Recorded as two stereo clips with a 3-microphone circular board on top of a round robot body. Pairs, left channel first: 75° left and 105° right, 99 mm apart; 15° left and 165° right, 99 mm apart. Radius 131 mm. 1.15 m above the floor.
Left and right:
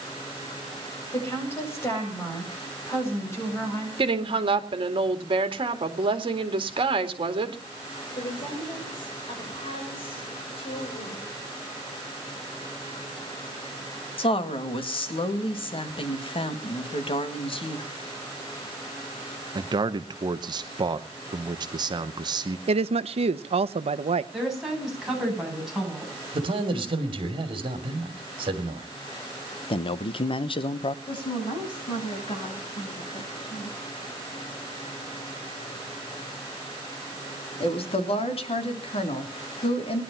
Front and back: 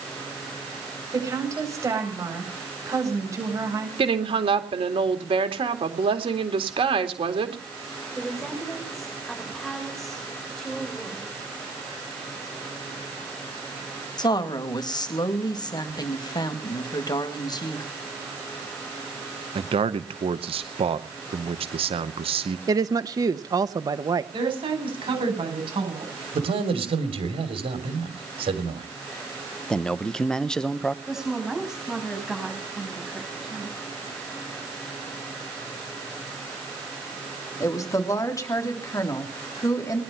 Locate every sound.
1.1 s a woman speaking: 140° left, 8.5 m
4.0 s a woman speaking: 140° right, 2.5 m
8.1 s a woman speaking: 100° left, 7 m
14.2 s a woman speaking: 55° left, 2.5 m
19.6 s a man speaking: 150° right, 0.9 m
22.7 s a woman speaking: 110° right, 1.0 m
24.3 s a woman speaking: 170° left, 9 m
26.3 s a man speaking: 145° right, 3.5 m
29.7 s a man speaking: 95° left, 1.0 m
31.1 s a woman speaking: 110° left, 8 m
37.6 s a woman speaking: 70° left, 3 m